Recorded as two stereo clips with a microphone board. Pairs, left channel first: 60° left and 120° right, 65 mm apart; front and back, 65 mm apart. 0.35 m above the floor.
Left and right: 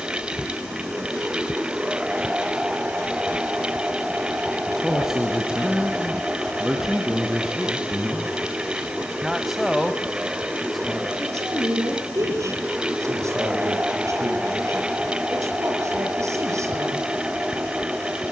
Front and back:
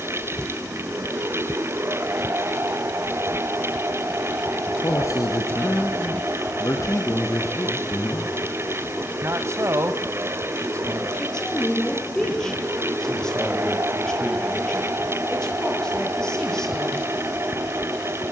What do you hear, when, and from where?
4.7 s a man speaking: 35° right, 4 m
9.2 s a man speaking: 150° left, 2 m
11.2 s a man speaking: 80° right, 7.5 m